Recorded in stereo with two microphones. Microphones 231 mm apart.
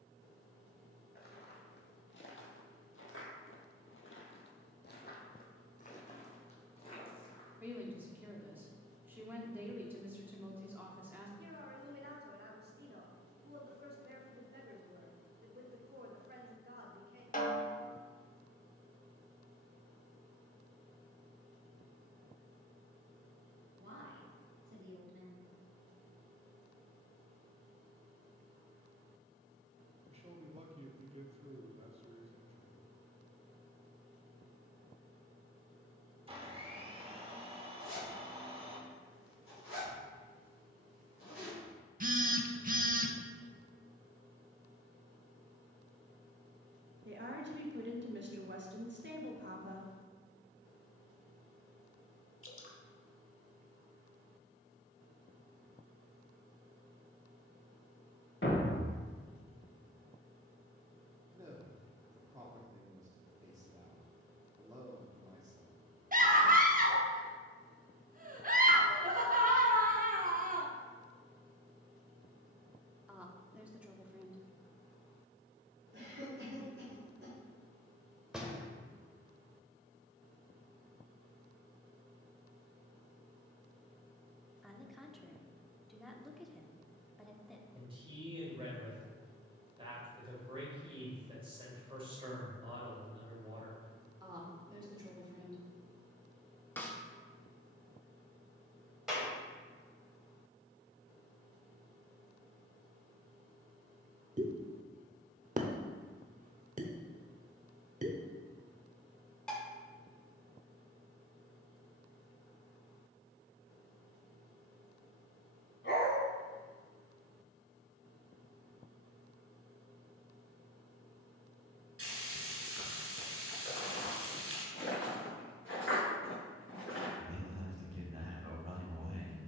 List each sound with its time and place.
1.1 s footsteps: 40° left (ahead or behind), 1.6 m; by 7.5 s 20° left (ahead or behind), 2.5 m
7.6 s a woman speaking: 10° right (ahead or behind), 1.1 m
11.4 s a woman speaking: 45° right (ahead or behind), 1.2 m
17.3 s a snare drum: 35° left (ahead or behind), 0.8 m
23.8 s a woman speaking: 55° right (ahead or behind), 2 m
30.1 s a man speaking: 25° right (ahead or behind), 0.8 m
36.3 s a blender: 25° right (ahead or behind), 0.9 m
37.8 s a zipper: 65° left (ahead or behind), 2.5 m
42.0 s a phone buzzing: 35° right (ahead or behind), 0.6 m
47.0 s a woman speaking: 50° right (ahead or behind), 1.1 m
52.4 s dripping: 70° left (ahead or behind), 0.9 m
58.4 s a thud: 55° left (ahead or behind), 1.2 m
61.3 s a man speaking: 15° right (ahead or behind), 0.9 m
66.1 s a scream: 35° right (ahead or behind), 0.8 m
73.1 s a woman speaking: 5° right (ahead or behind), 0.7 m
75.9 s a cough: 45° right (ahead or behind), 1.8 m
78.3 s a door slam: 5° right (ahead or behind), 1.3 m
84.6 s a woman speaking: centre (ahead or behind), 0.8 m
87.8 s a man speaking: 25° right (ahead or behind), 2.5 m
94.2 s a woman speaking: 20° right (ahead or behind), 1.6 m
96.8 s a snare drum: 10° left (ahead or behind), 0.8 m
99.1 s a clap: centre (ahead or behind), 2.5 m
104.4 s a pop: 35° right (ahead or behind), 0.6 m
109.5 s dishes clattering: 5° left (ahead or behind), 1.2 m
115.8 s a dog barking: 55° left (ahead or behind), 1.8 m
122.0 s frying: 70° right (ahead or behind), 2.5 m
123.7 s footsteps: 35° left (ahead or behind), 2.5 m; by 127.1 s 70° left (ahead or behind), 3.5 m
127.2 s a man speaking: 30° right (ahead or behind), 1.6 m